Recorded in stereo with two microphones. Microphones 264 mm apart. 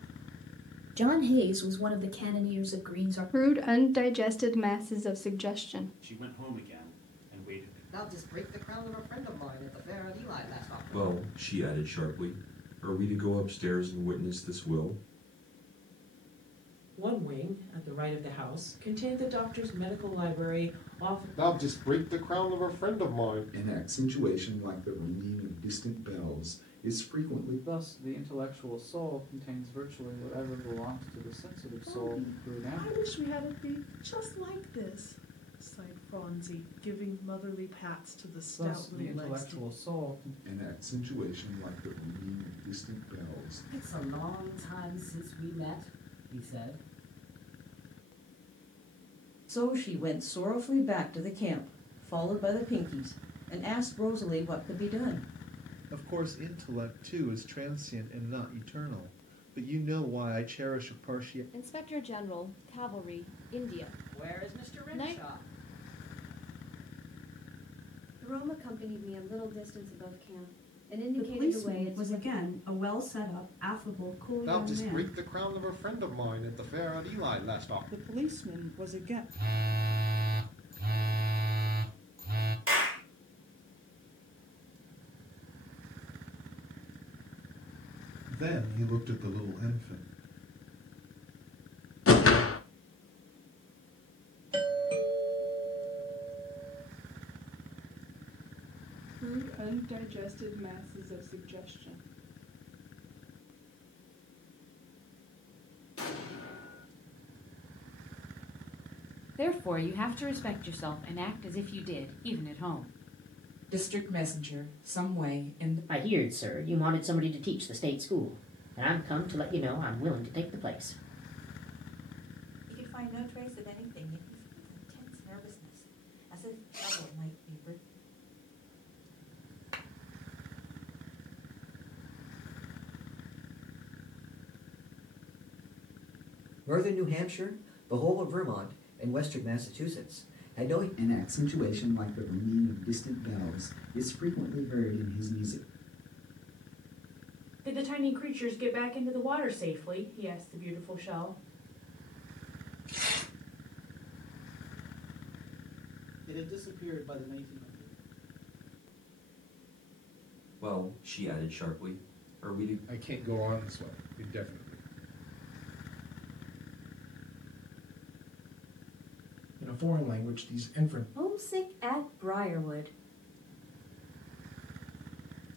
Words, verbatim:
John Hayes was one of the cannoneers of Green's army. Crude, undigested masses of suggestion. She went home again and waited. Now just break the crown of a friend of mine at the fair at Eli last October. Well, she added sharply, are we to go upstairs and witness this will? One wing, at the right of the house, contained the doctor's medical library off... Thou just break the crown of a friend of mine. An accentuation like the ringing of distant bells is frequently... Thus, the intellectual soul contains virtually whatever belongs to the sensitive soul. Oh, I wish we had it be just like this, sighed Phronsie, giving motherly pats to the stout Thus, little the intellectual legs. Soul... An accentuation like the ringing of distant bells. It's a long time since we met, he said. So she went sorrowfully back to the camp, followed by the Pinkies, and asked Rosalie what could be done. Of course, intellect, too, is transient and not eternal. But you know why I cherish a partiality. Inspector General, Cavalry, India. Where is Mister Renshaw? Night- The Rome accompanied me a little distance above camp and indicated the, the way. It was again a well-set-up, affable, cool Thou young just man. Break the crown of a friend of mine at the fair at Eli last October. The policeman was again... Then he looked at the little infant. Crude, undigested masses of suggestion. Therefore, you have to respect yourself and act as if you did, even at home. District messenger, some way in the... I heard, sir, you wanted somebody to teach the state school, and I'm come to let you know I'm willing to take the place. You could find no trace of anything, yet you feel intense nervousness, as if trouble might be written. Northern New Hampshire, the whole of Vermont, and western Massachusetts had no... An accentuation like the ringing of distant bells is frequently heard in his music. Did the tiny creatures get back into the water safely? He asked the beautiful shell. It had disappeared by the nineteen hundreds. Well, she added sharply, are we to... I can't go on this way, indefinitely. In a foreign language, these infant... Homesick at Briarwood.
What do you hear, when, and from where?
1.0 s a woman speaking: 25° right (ahead or behind), 0.6 m; by 3.2 s 75° right (ahead or behind), 1.7 m
3.3 s a woman speaking: centre (ahead or behind), 0.6 m
6.0 s a man speaking: 40° right (ahead or behind), 1.2 m
7.9 s a man speaking: 55° right (ahead or behind), 2 m
10.9 s a man speaking: 65° right (ahead or behind), 2.5 m
17.0 s a woman speaking: 40° right (ahead or behind), 1.6 m
21.4 s a man speaking: 20° left (ahead or behind), 0.9 m
23.5 s a man speaking: 70° right (ahead or behind), 1.7 m
27.6 s a man speaking: 5° right (ahead or behind), 1.5 m
31.9 s a woman speaking: 50° left (ahead or behind), 0.8 m
38.6 s a man speaking: 10° right (ahead or behind), 1.0 m
40.5 s a man speaking: 55° right (ahead or behind), 1.6 m
43.7 s a man speaking: 65° right (ahead or behind), 2 m
49.5 s a woman speaking: 10° left (ahead or behind), 1.0 m
55.9 s a man speaking: 30° right (ahead or behind), 0.6 m
61.5 s a woman speaking: 25° left (ahead or behind), 0.5 m
64.1 s a man speaking: 10° left (ahead or behind), 1.3 m
68.2 s a woman speaking: 5° right (ahead or behind), 1.3 m
71.2 s a woman speaking: 75° right (ahead or behind), 2.5 m
74.5 s a man speaking: 45° right (ahead or behind), 0.8 m
77.9 s a woman speaking: 25° right (ahead or behind), 0.5 m
79.3 s a phone buzzing: 40° right (ahead or behind), 0.5 m
82.7 s a clap: 55° right (ahead or behind), 1.5 m
88.3 s a man speaking: 40° right (ahead or behind), 1.0 m
92.1 s a whoosh: 60° left (ahead or behind), 0.5 m
94.5 s a doorbell: 20° right (ahead or behind), 1.0 m
99.2 s a woman speaking: 25° right (ahead or behind), 0.7 m
106.0 s an explosion: 55° left (ahead or behind), 0.9 m
109.4 s a woman speaking: 10° left (ahead or behind), 0.8 m
113.7 s a woman speaking: 55° right (ahead or behind), 1.9 m
115.9 s a man speaking: 20° right (ahead or behind), 0.7 m
122.7 s a woman speaking: 15° left (ahead or behind), 1.4 m
126.7 s a zipper: 35° left (ahead or behind), 0.6 m
129.7 s a clap: 15° right (ahead or behind), 0.9 m
136.7 s a man speaking: 30° right (ahead or behind), 1.9 m
141.0 s a man speaking: 65° left (ahead or behind), 1.3 m
147.7 s a woman speaking: 20° right (ahead or behind), 2 m
152.9 s tearing paper: 35° right (ahead or behind), 1.1 m
156.3 s a man speaking: 15° right (ahead or behind), 1.5 m
160.6 s a man speaking: 5° right (ahead or behind), 1.7 m
162.9 s a man speaking: 35° right (ahead or behind), 0.8 m
169.6 s a man speaking: 55° right (ahead or behind), 1.7 m
171.2 s a woman speaking: 10° right (ahead or behind), 1.5 m